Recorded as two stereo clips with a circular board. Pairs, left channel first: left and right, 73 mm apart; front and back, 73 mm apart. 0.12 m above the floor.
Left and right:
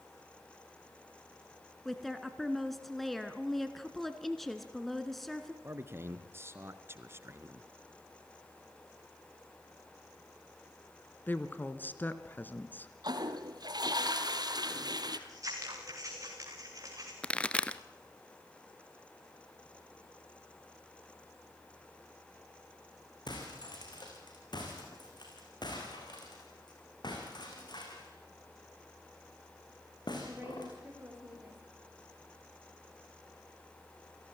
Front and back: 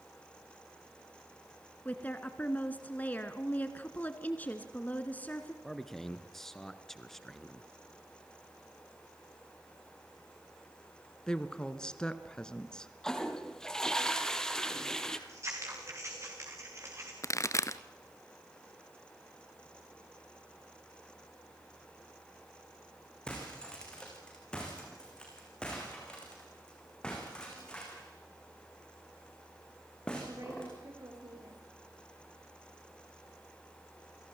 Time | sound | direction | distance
1.9 | a woman speaking | 5° left | 1.1 m
5.6 | a man speaking | 85° right | 1.3 m
11.3 | a woman speaking | 70° left | 1.2 m
13.0 | a toilet flushing | 80° right | 1.5 m
15.3 | scissors | 130° right | 4.5 m
17.2 | a pop | 20° left | 0.7 m
23.3 | breaking glass | 80° left | 5.5 m
30.3 | a woman speaking | 155° right | 7 m